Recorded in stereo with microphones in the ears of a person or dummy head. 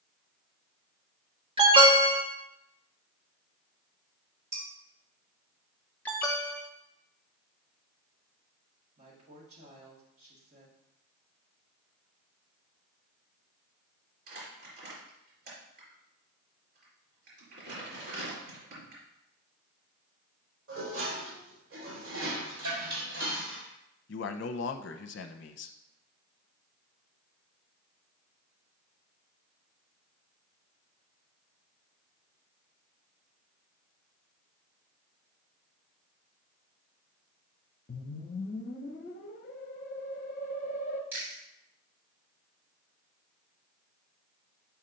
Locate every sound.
1.6 s an alarm: 30° right (ahead or behind), 1.3 m
4.5 s dishes clattering: 30° right (ahead or behind), 4 m
6.0 s an alarm: 10° left (ahead or behind), 0.6 m
9.0 s a woman speaking: 40° right (ahead or behind), 2 m
14.3 s crumpling: 60° right (ahead or behind), 4 m
20.7 s dishes clattering: 75° right (ahead or behind), 3 m
24.1 s a man speaking: 65° left (ahead or behind), 0.6 m
37.9 s a whoosh: 40° left (ahead or behind), 0.7 m
41.1 s chewing: 10° right (ahead or behind), 3.5 m